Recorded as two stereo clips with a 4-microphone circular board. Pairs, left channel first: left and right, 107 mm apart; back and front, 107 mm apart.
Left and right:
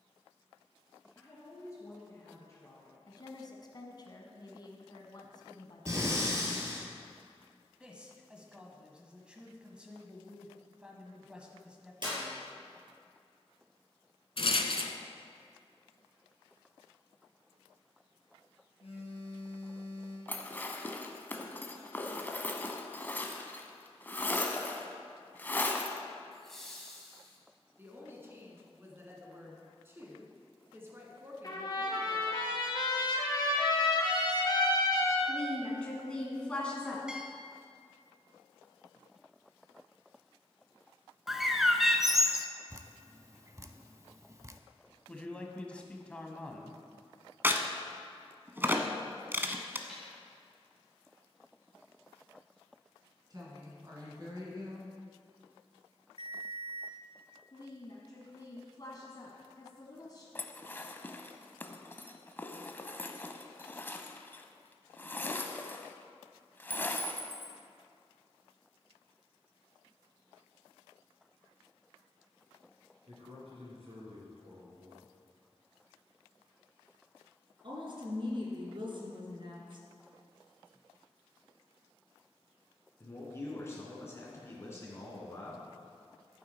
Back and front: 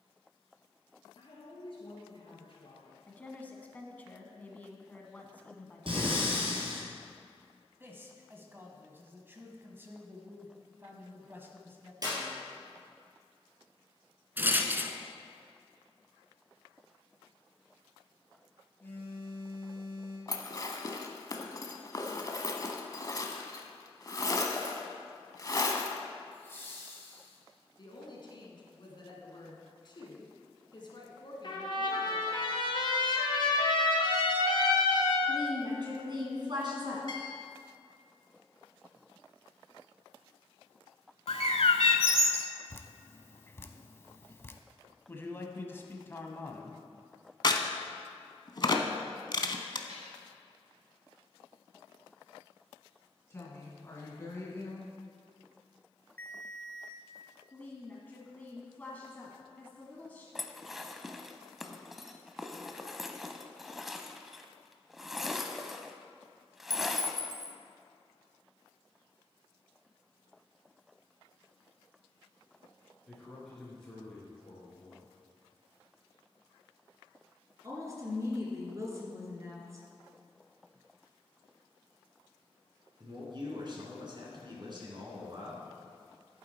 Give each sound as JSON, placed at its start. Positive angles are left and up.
{"t": 1.2, "sound": "a woman speaking", "azimuth_deg": 150, "distance_m": 3.0}
{"t": 3.1, "sound": "a woman speaking", "azimuth_deg": 110, "distance_m": 1.3}
{"t": 5.9, "sound": "breathing", "azimuth_deg": -30, "distance_m": 2.0}
{"t": 7.8, "sound": "a man speaking", "azimuth_deg": -25, "distance_m": 1.3}
{"t": 12.0, "sound": "a clap", "azimuth_deg": -50, "distance_m": 4.0}
{"t": 14.4, "sound": "a rattle", "azimuth_deg": 70, "distance_m": 0.8}
{"t": 18.8, "sound": "a phone buzzing", "azimuth_deg": 110, "distance_m": 2.5}
{"t": 20.3, "sound": "dishes clattering", "azimuth_deg": 150, "distance_m": 0.9}
{"t": 26.3, "sound": "laughter", "azimuth_deg": 170, "distance_m": 1.5}
{"t": 27.8, "sound": "a woman speaking", "azimuth_deg": -155, "distance_m": 2.0}
{"t": 31.4, "sound": "a trumpet", "azimuth_deg": 140, "distance_m": 2.0}
{"t": 35.3, "sound": "a woman speaking", "azimuth_deg": 15, "distance_m": 1.9}
{"t": 37.1, "sound": "a bell", "azimuth_deg": -170, "distance_m": 1.1}
{"t": 41.3, "sound": "a bird", "azimuth_deg": -175, "distance_m": 0.6}
{"t": 42.7, "sound": "dripping", "azimuth_deg": -130, "distance_m": 0.5}
{"t": 45.1, "sound": "a man speaking", "azimuth_deg": 155, "distance_m": 1.1}
{"t": 47.4, "sound": "a crack", "azimuth_deg": -155, "distance_m": 0.8}
{"t": 49.9, "sound": "a dropped coin", "azimuth_deg": 0, "distance_m": 4.0}
{"t": 53.3, "sound": "a woman speaking", "azimuth_deg": -125, "distance_m": 2.0}
{"t": 56.2, "sound": "a ringtone", "azimuth_deg": 110, "distance_m": 1.1}
{"t": 57.5, "sound": "a woman speaking", "azimuth_deg": 115, "distance_m": 1.2}
{"t": 60.4, "sound": "dishes clattering", "azimuth_deg": 80, "distance_m": 0.6}
{"t": 66.7, "sound": "a clink", "azimuth_deg": 25, "distance_m": 0.8}
{"t": 73.1, "sound": "a man speaking", "azimuth_deg": -95, "distance_m": 3.5}
{"t": 77.6, "sound": "a woman speaking", "azimuth_deg": -55, "distance_m": 2.0}
{"t": 83.0, "sound": "a man speaking", "azimuth_deg": 30, "distance_m": 2.5}